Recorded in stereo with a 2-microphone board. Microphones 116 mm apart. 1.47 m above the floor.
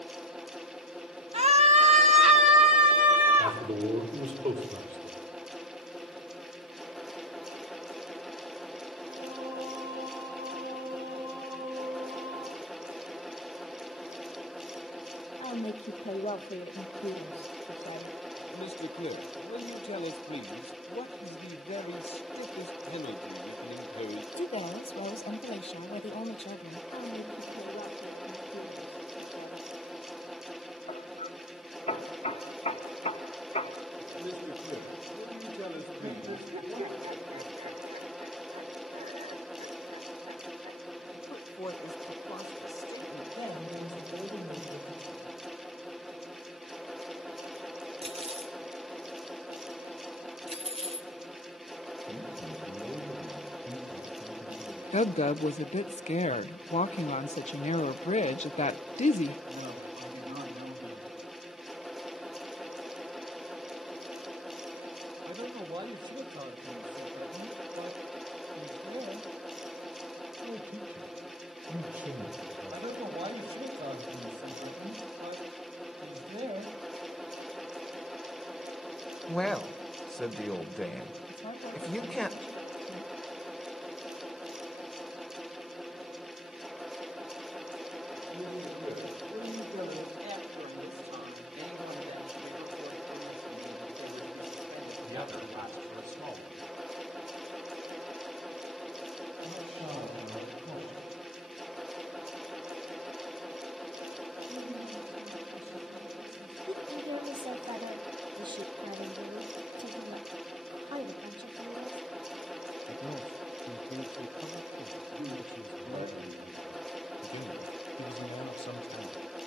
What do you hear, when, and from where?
1.3 s a scream: 60° right (ahead or behind), 1.1 m; by 3.6 s 35° right (ahead or behind), 1.6 m
3.4 s a man speaking: 80° right, 4.5 m
9.0 s singing: 30° right (ahead or behind), 6 m
15.4 s a woman speaking: 70° left (ahead or behind), 1.5 m
18.4 s a man speaking: 65° left (ahead or behind), 0.7 m
24.4 s a woman speaking: 60° left (ahead or behind), 0.6 m
26.9 s a woman speaking: 60° left (ahead or behind), 2.5 m
30.9 s hammering: 65° left (ahead or behind), 2 m
34.0 s a man speaking: 10° right (ahead or behind), 4 m
36.0 s laughter: 90° right, 3.5 m
41.1 s a woman speaking: 30° left (ahead or behind), 1.1 m
43.3 s a woman speaking: 35° right (ahead or behind), 5 m
48.0 s cutlery clinking: 60° right (ahead or behind), 2 m
52.1 s a man speaking: 10° right (ahead or behind), 5.5 m
54.9 s a woman speaking: 80° left, 0.6 m
59.5 s a man speaking: 90° right, 4 m
65.3 s a man speaking: 40° right (ahead or behind), 1.1 m
70.4 s a man speaking: 30° right (ahead or behind), 1.4 m
72.7 s a man speaking: 60° right (ahead or behind), 3 m
79.3 s a man speaking: 5° left (ahead or behind), 1.1 m
81.3 s a woman speaking: 50° left (ahead or behind), 1.4 m
88.1 s a man speaking: 35° right (ahead or behind), 7 m
90.2 s a woman speaking: 65° right (ahead or behind), 3.5 m
95.0 s a man speaking: 25° right (ahead or behind), 5 m
99.4 s a man speaking: 50° right (ahead or behind), 8 m
104.5 s a woman speaking: 70° right (ahead or behind), 9 m
106.7 s a woman speaking: 40° right (ahead or behind), 1.8 m
112.9 s a man speaking: 15° left (ahead or behind), 0.9 m
115.1 s a man speaking: 80° right, 3.5 m
117.2 s a man speaking: 55° left (ahead or behind), 1.0 m